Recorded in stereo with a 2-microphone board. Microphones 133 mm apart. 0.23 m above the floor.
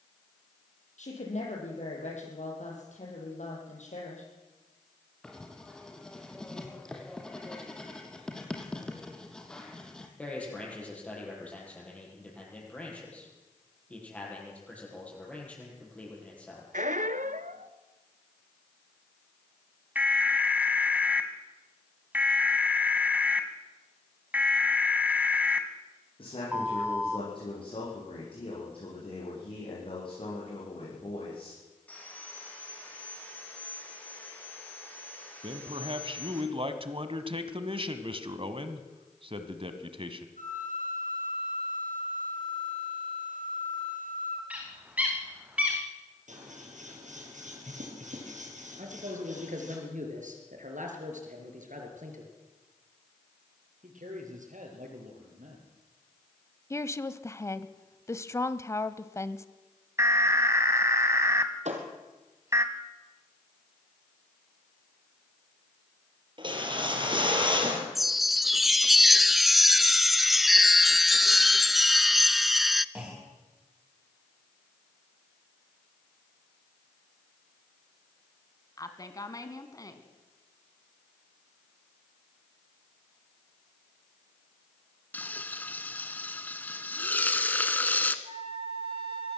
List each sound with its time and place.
1.0 s a woman speaking: 65° left (ahead or behind), 8.5 m
5.2 s writing: 5° left (ahead or behind), 3 m
10.2 s a man speaking: 10° left (ahead or behind), 8 m
16.7 s a squeak: 80° right, 0.9 m
19.9 s an alarm: 10° right (ahead or behind), 1.8 m
26.2 s a man speaking: 40° left (ahead or behind), 9 m
31.9 s sawing: 10° left (ahead or behind), 5 m
35.4 s a man speaking: 40° right (ahead or behind), 1.8 m
40.4 s a flute: 75° left (ahead or behind), 6 m
44.5 s a bird: 10° right (ahead or behind), 5 m
46.3 s scissors: 65° right (ahead or behind), 5.5 m
48.8 s a man speaking: 70° right (ahead or behind), 4.5 m
53.8 s a man speaking: 75° right (ahead or behind), 5.5 m
56.7 s a woman speaking: 20° left (ahead or behind), 0.9 m
60.0 s an alarm: 20° right (ahead or behind), 1.5 m
61.6 s a thud: 55° right (ahead or behind), 3.5 m
66.4 s a whoosh: 35° right (ahead or behind), 3.5 m
68.0 s a chime: centre (ahead or behind), 0.6 m
73.0 s a clunk: 10° right (ahead or behind), 7 m
78.8 s a woman speaking: 25° left (ahead or behind), 2 m
85.1 s frying: 15° left (ahead or behind), 1.3 m
88.2 s a flute: 40° right (ahead or behind), 2.5 m